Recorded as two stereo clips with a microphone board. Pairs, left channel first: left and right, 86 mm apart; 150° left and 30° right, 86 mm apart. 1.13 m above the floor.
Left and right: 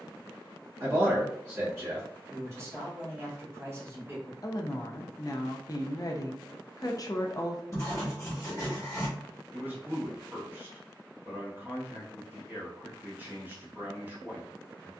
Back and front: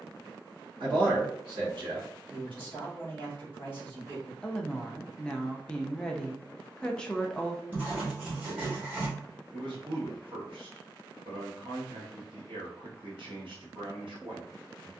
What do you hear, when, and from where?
0.8 s a man speaking: 45° right, 1.6 m
2.3 s a man speaking: 35° right, 1.4 m
4.4 s a woman speaking: 75° left, 0.5 m
7.7 s writing: 40° left, 1.2 m
9.5 s a man speaking: 20° right, 1.2 m